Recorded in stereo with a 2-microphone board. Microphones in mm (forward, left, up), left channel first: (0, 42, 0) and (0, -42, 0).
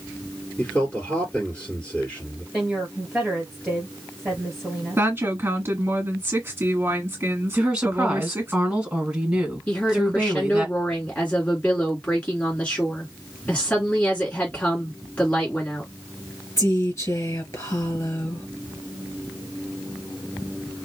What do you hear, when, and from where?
0.6 s a man speaking: 15° left (ahead or behind), 3 m
2.5 s a woman speaking: centre (ahead or behind), 2.5 m
5.0 s a woman speaking: 30° right (ahead or behind), 1.5 m
7.5 s a woman speaking: 10° right (ahead or behind), 1.7 m
9.7 s a woman speaking: 15° left (ahead or behind), 2 m
16.6 s a woman speaking: 35° left (ahead or behind), 2 m